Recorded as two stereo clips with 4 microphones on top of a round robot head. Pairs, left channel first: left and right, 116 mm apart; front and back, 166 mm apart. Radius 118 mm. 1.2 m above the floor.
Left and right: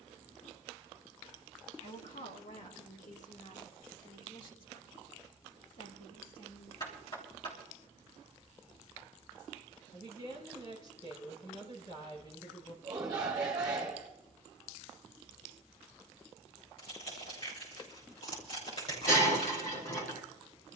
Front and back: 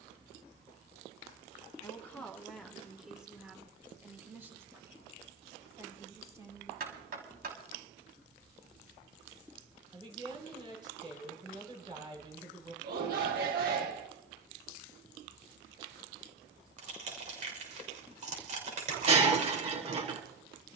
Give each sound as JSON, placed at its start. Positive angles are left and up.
{"t": 1.8, "sound": "a woman speaking", "azimuth_deg": 75, "distance_m": 2.0}
{"t": 6.8, "sound": "knocking", "azimuth_deg": 155, "distance_m": 6.0}
{"t": 9.9, "sound": "a woman speaking", "azimuth_deg": 120, "distance_m": 7.5}
{"t": 12.8, "sound": "a shout", "azimuth_deg": -150, "distance_m": 1.9}
{"t": 16.8, "sound": "crushing", "azimuth_deg": 140, "distance_m": 6.0}
{"t": 19.1, "sound": "breaking glass", "azimuth_deg": 130, "distance_m": 3.5}